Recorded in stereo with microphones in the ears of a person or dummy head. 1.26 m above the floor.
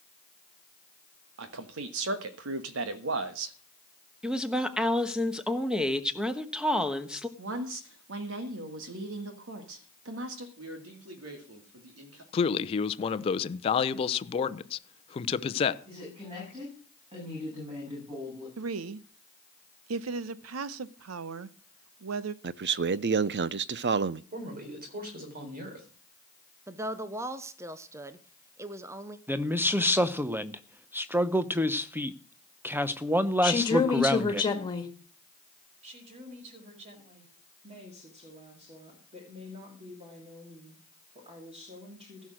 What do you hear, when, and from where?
1.4 s a man speaking: 75° right (ahead or behind), 1.3 m
4.2 s a woman speaking: 5° right (ahead or behind), 1.2 m
7.4 s a woman speaking: 70° right (ahead or behind), 1.7 m
10.6 s a man speaking: 80° right, 3.5 m
12.3 s a man speaking: 30° left (ahead or behind), 0.8 m
15.8 s a woman speaking: 30° right (ahead or behind), 8 m
18.6 s a woman speaking: 80° right, 0.7 m
22.4 s a man speaking: 55° right (ahead or behind), 0.5 m
24.3 s a man speaking: 45° right (ahead or behind), 4 m
26.7 s a woman speaking: 20° right (ahead or behind), 0.6 m
29.3 s a man speaking: 10° right (ahead or behind), 0.7 m
33.4 s a woman speaking: 25° left (ahead or behind), 1.9 m
35.8 s a woman speaking: 35° right (ahead or behind), 4.5 m
37.6 s a woman speaking: 30° right (ahead or behind), 3 m